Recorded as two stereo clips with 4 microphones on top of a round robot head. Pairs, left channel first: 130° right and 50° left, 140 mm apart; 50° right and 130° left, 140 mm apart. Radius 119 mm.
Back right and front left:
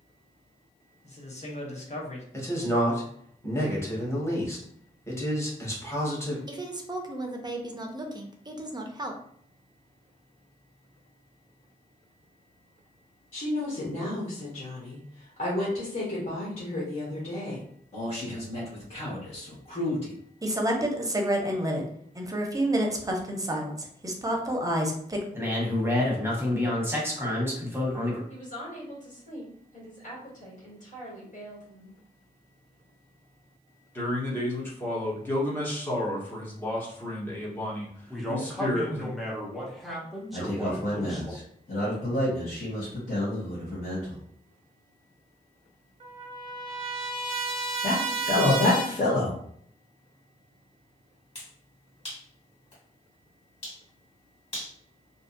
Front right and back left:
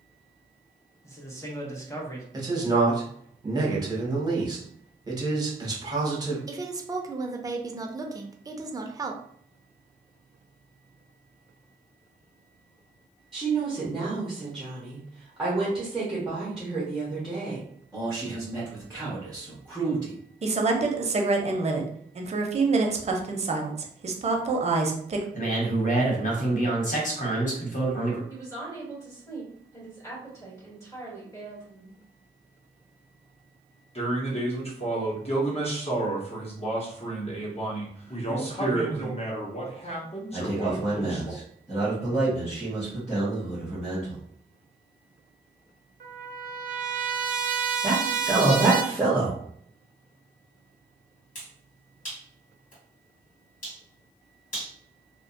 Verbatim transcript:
This is a singular discovery. It is not negative in the least. It is as positive. If it is spoken when the baby is not looking, it does not help. She knows it now, said Johnny. I went to say goodbye to her the other day. All she has met with cowardice or cruelty. He selected a cigarette and lit it, and for a few minutes puffed in silence, his thoughtful eyes fixed. The man who read of nothing beyond sex crimes could vote only. He was unable to sleep, and his appetite entirely failed him. During the days which followed, Gilgamesh sorrowed for his lost friend Eabani. We don't cover it no matter what happens. I take off my mask, and out of politeness she must put down the hood of her mantle. That fellow, that fellow.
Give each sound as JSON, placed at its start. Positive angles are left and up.
{"t": 1.0, "sound": "a man speaking", "azimuth_deg": -115, "distance_m": 1.0}
{"t": 2.3, "sound": "a man speaking", "azimuth_deg": 170, "distance_m": 1.1}
{"t": 6.5, "sound": "a woman speaking", "azimuth_deg": 85, "distance_m": 0.5}
{"t": 13.3, "sound": "a woman speaking", "azimuth_deg": -145, "distance_m": 1.0}
{"t": 17.9, "sound": "a man speaking", "azimuth_deg": -125, "distance_m": 1.4}
{"t": 20.4, "sound": "a woman speaking", "azimuth_deg": 110, "distance_m": 0.7}
{"t": 25.3, "sound": "a man speaking", "azimuth_deg": -25, "distance_m": 1.1}
{"t": 28.3, "sound": "a woman speaking", "azimuth_deg": -115, "distance_m": 1.8}
{"t": 34.0, "sound": "a man speaking", "azimuth_deg": -60, "distance_m": 1.2}
{"t": 38.1, "sound": "a man speaking", "azimuth_deg": -40, "distance_m": 0.8}
{"t": 40.3, "sound": "a man speaking", "azimuth_deg": -145, "distance_m": 1.3}
{"t": 46.0, "sound": "a trumpet", "azimuth_deg": 105, "distance_m": 0.5}
{"t": 47.8, "sound": "a man speaking", "azimuth_deg": -155, "distance_m": 0.9}
{"t": 51.4, "sound": "a finger snap", "azimuth_deg": -80, "distance_m": 2.0}